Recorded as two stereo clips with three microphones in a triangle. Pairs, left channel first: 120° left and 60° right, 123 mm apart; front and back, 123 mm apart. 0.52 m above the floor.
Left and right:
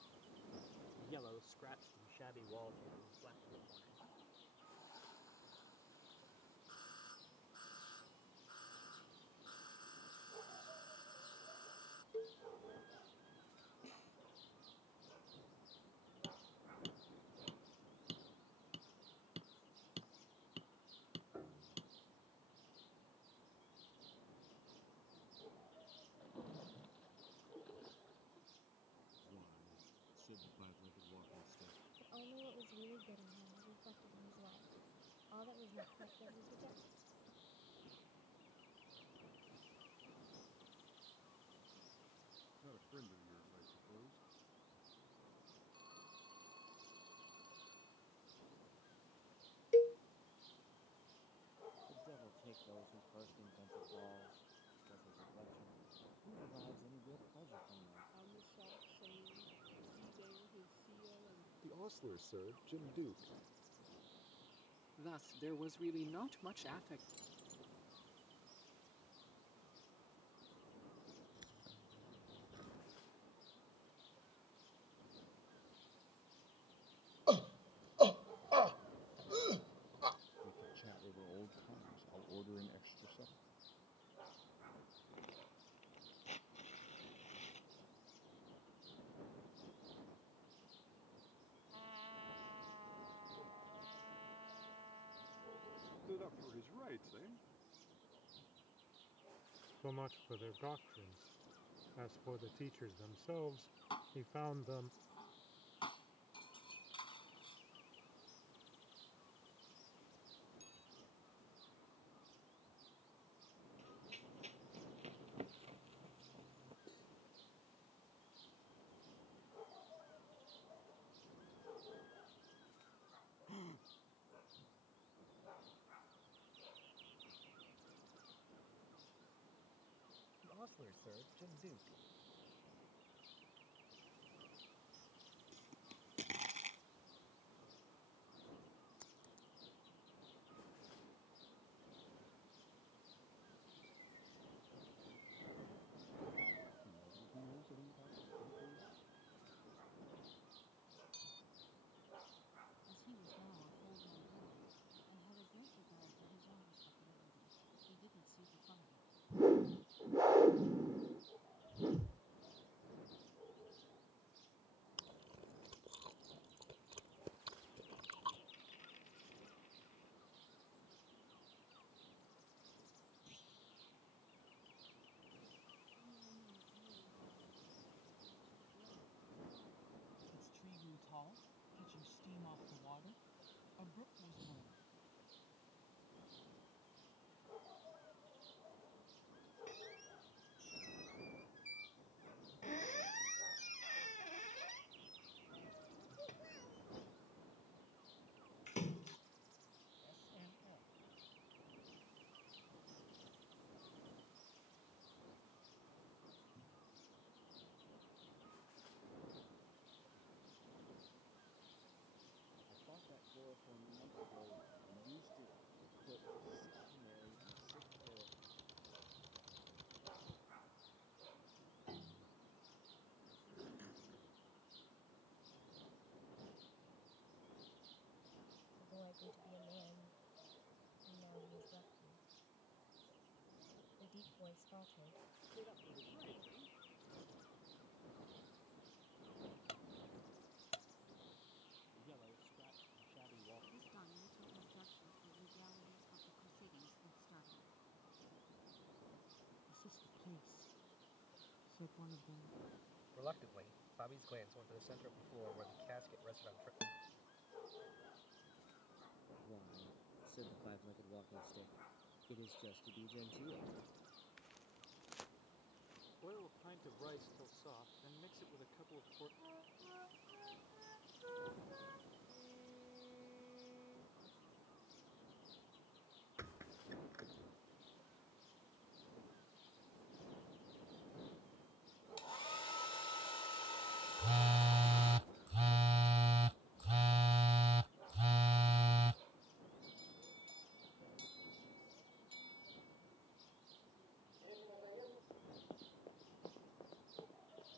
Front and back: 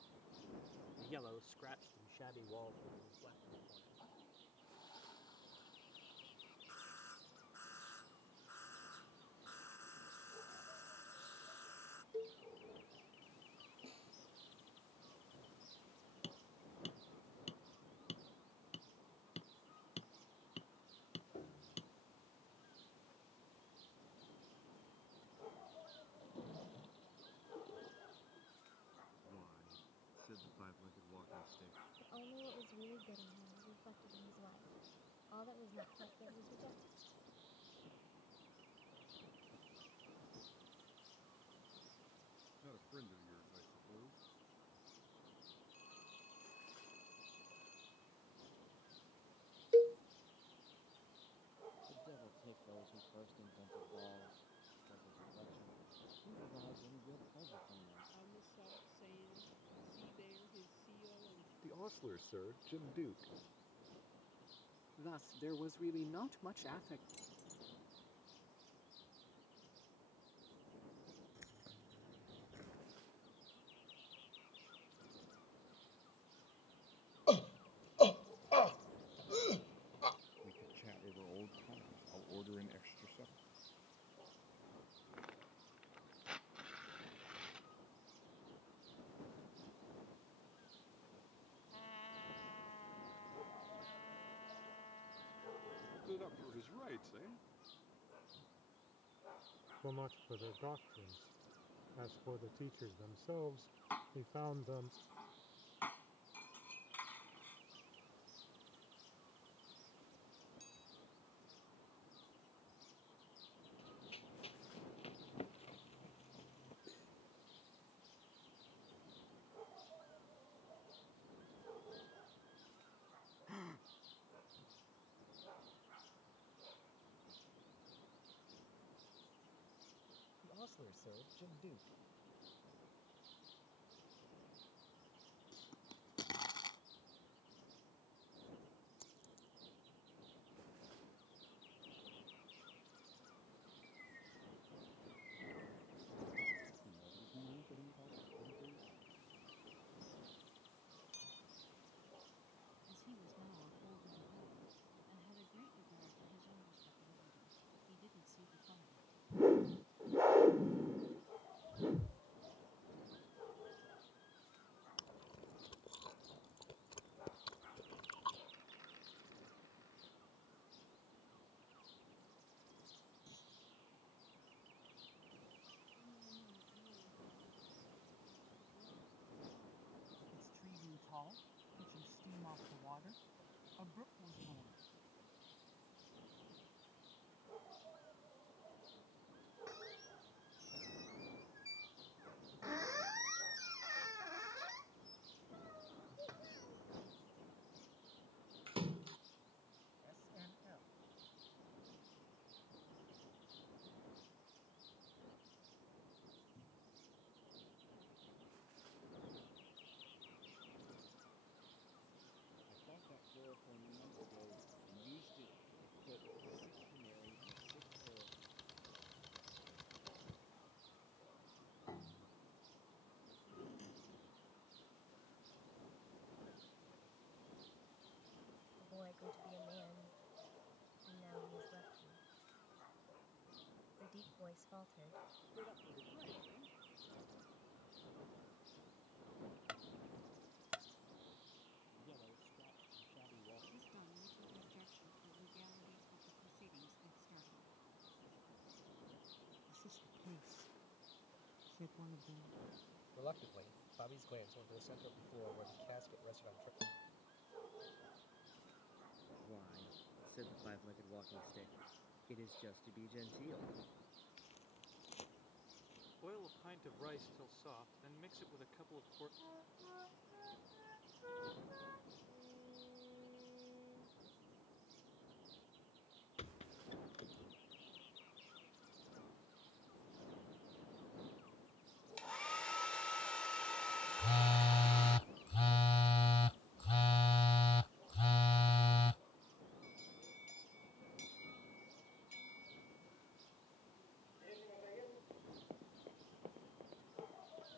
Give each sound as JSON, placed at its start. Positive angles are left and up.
{"t": 1.0, "sound": "a man speaking", "azimuth_deg": 100}
{"t": 4.0, "sound": "a toilet flushing", "azimuth_deg": 55}
{"t": 6.7, "sound": "a doorbell", "azimuth_deg": 70}
{"t": 12.1, "sound": "a cowbell", "azimuth_deg": 140}
{"t": 13.8, "sound": "a snare drum", "azimuth_deg": 145}
{"t": 16.2, "sound": "hammering", "azimuth_deg": -30}
{"t": 21.3, "sound": "a piano", "azimuth_deg": 15}
{"t": 26.2, "sound": "a splash", "azimuth_deg": 40}
{"t": 29.2, "sound": "a man speaking", "azimuth_deg": -75}
{"t": 32.0, "sound": "a woman speaking", "azimuth_deg": -40}
{"t": 35.8, "sound": "a giggle", "azimuth_deg": -125}
{"t": 42.6, "sound": "a man speaking", "azimuth_deg": -115}
{"t": 45.7, "sound": "a phone ringing", "azimuth_deg": -5}
{"t": 49.7, "sound": "a cowbell", "azimuth_deg": 125}
{"t": 51.9, "sound": "a man speaking", "azimuth_deg": 50}
{"t": 58.1, "sound": "a woman speaking", "azimuth_deg": -15}
{"t": 61.6, "sound": "a man speaking", "azimuth_deg": -75}
{"t": 65.0, "sound": "a man speaking", "azimuth_deg": 30}
{"t": 67.1, "sound": "keys jangling", "azimuth_deg": -20}
{"t": 71.3, "sound": "keys jangling", "azimuth_deg": -115}
{"t": 77.3, "sound": "a shout", "azimuth_deg": -20}
{"t": 80.4, "sound": "a man speaking", "azimuth_deg": 70}
{"t": 85.1, "sound": "tearing paper", "azimuth_deg": 100}
{"t": 91.7, "sound": "a trumpet", "azimuth_deg": -25}
{"t": 96.1, "sound": "a man speaking", "azimuth_deg": -85}
{"t": 99.8, "sound": "a man speaking", "azimuth_deg": -140}
{"t": 103.9, "sound": "dishes clattering", "azimuth_deg": 75}
{"t": 110.6, "sound": "a bell", "azimuth_deg": -90}
{"t": 113.8, "sound": "running footsteps", "azimuth_deg": -40}
{"t": 116.9, "sound": "cutlery clinking", "azimuth_deg": 70}
{"t": 123.5, "sound": "a gasp", "azimuth_deg": 95}
{"t": 130.4, "sound": "a man speaking", "azimuth_deg": 15}
{"t": 135.5, "sound": "a pop", "azimuth_deg": -50}
{"t": 139.0, "sound": "a dropped coin", "azimuth_deg": 40}
{"t": 143.8, "sound": "a bird", "azimuth_deg": 85}
{"t": 146.8, "sound": "a man speaking", "azimuth_deg": 75}
{"t": 151.1, "sound": "a bell", "azimuth_deg": -20}
{"t": 152.9, "sound": "a woman speaking", "azimuth_deg": 160}
{"t": 159.3, "sound": "a whoosh", "azimuth_deg": -115}
{"t": 165.0, "sound": "chewing", "azimuth_deg": -35}
{"t": 168.5, "sound": "a dropped coin", "azimuth_deg": 115}
{"t": 173.3, "sound": "a clunk", "azimuth_deg": -60}
{"t": 175.9, "sound": "a woman speaking", "azimuth_deg": -20}
{"t": 180.3, "sound": "a woman speaking", "azimuth_deg": 110}
{"t": 184.3, "sound": "a whoosh", "azimuth_deg": -10}
{"t": 189.7, "sound": "a squeak", "azimuth_deg": 115}
{"t": 196.2, "sound": "a child speaking", "azimuth_deg": 55}
{"t": 198.7, "sound": "a splash", "azimuth_deg": 135}
{"t": 200.0, "sound": "a man speaking", "azimuth_deg": 115}
{"t": 206.6, "sound": "a cupboard door", "azimuth_deg": -15}
{"t": 212.7, "sound": "a man speaking", "azimuth_deg": -5}
{"t": 217.3, "sound": "typing on a keyboard", "azimuth_deg": -90}
{"t": 221.9, "sound": "a piano", "azimuth_deg": -60}
{"t": 223.3, "sound": "a drawer", "azimuth_deg": 15}
{"t": 228.8, "sound": "a woman speaking", "azimuth_deg": 95}
{"t": 235.6, "sound": "a man speaking", "azimuth_deg": 70}
{"t": 239.7, "sound": "a clunk", "azimuth_deg": 100}
{"t": 241.9, "sound": "a man speaking", "azimuth_deg": 25}
{"t": 243.7, "sound": "a woman speaking", "azimuth_deg": 170}
{"t": 249.7, "sound": "a woman speaking", "azimuth_deg": 165}
{"t": 253.2, "sound": "a man speaking", "azimuth_deg": 20}
{"t": 256.8, "sound": "a guitar", "azimuth_deg": -140}
{"t": 259.4, "sound": "a man speaking", "azimuth_deg": 80}
{"t": 264.4, "sound": "footsteps", "azimuth_deg": 35}
{"t": 266.2, "sound": "a man speaking", "azimuth_deg": 80}
{"t": 269.4, "sound": "a flute", "azimuth_deg": -120}
{"t": 272.3, "sound": "a violin", "azimuth_deg": -135}
{"t": 276.4, "sound": "a squeak", "azimuth_deg": 5}
{"t": 282.2, "sound": "a hair dryer", "azimuth_deg": 80}
{"t": 284.2, "sound": "a phone buzzing", "azimuth_deg": -35}
{"t": 289.8, "sound": "a bell", "azimuth_deg": -15}
{"t": 295.3, "sound": "running footsteps", "azimuth_deg": 165}